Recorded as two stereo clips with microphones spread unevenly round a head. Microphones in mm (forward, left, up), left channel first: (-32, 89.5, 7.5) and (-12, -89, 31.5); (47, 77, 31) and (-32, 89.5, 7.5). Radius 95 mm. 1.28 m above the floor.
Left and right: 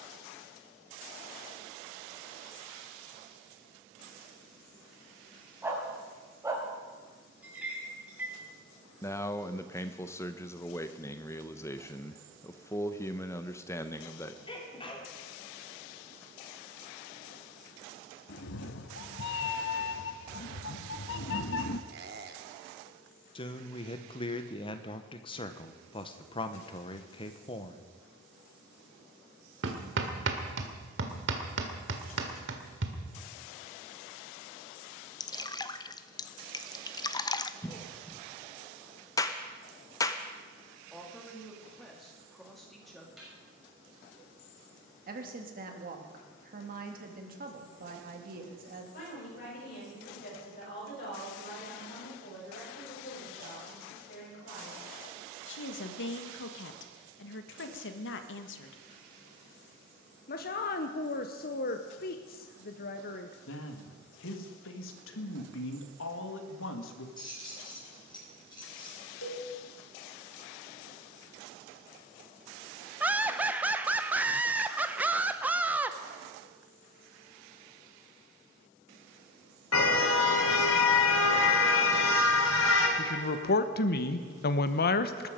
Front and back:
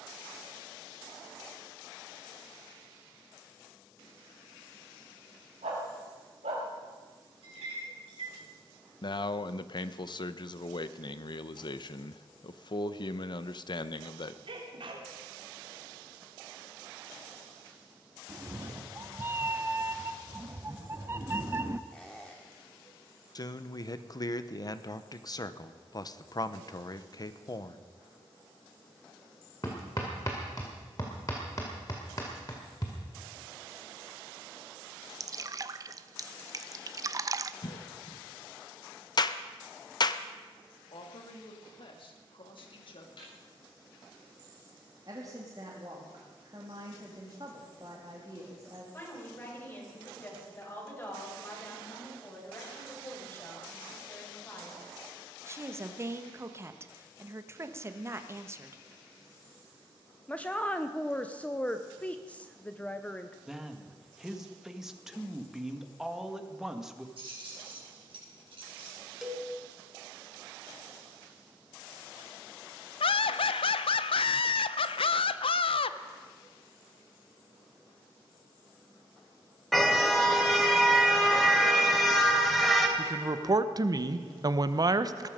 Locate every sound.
5.6 s a dog barking: 160° right, 4 m; by 6.6 s 155° right, 2.5 m
7.4 s a clink: 165° right, 6.5 m
9.0 s a man speaking: 20° left, 0.8 m
14.5 s a sneeze: 160° left, 3.5 m
18.3 s a cat meowing: 105° left, 0.8 m
21.9 s a squeak: 80° right, 1.2 m
23.4 s a man speaking: 35° left, 1.1 m
29.6 s hammering: 70° right, 1.8 m
35.2 s dripping: 155° left, 0.7 m
37.6 s a cough: 15° left, 1.5 m
39.2 s a clap: 20° left, 0.8 m
40.9 s a woman speaking: 10° left, 2.5 m
43.2 s a snare drum: 5° left, 6.5 m
45.1 s a woman speaking: 125° right, 2.5 m
48.9 s a woman speaking: 50° left, 8.5 m
55.5 s a woman speaking: 115° left, 1.4 m
60.3 s a woman speaking: 75° left, 1.0 m
63.5 s a man speaking: 90° left, 1.9 m
67.2 s keys jangling: 165° left, 6 m
69.2 s a cowbell: 80° left, 2.5 m
73.0 s laughter: straight ahead, 0.7 m
79.7 s a car horn: 75° left, 3 m
83.0 s a man speaking: 130° left, 1.0 m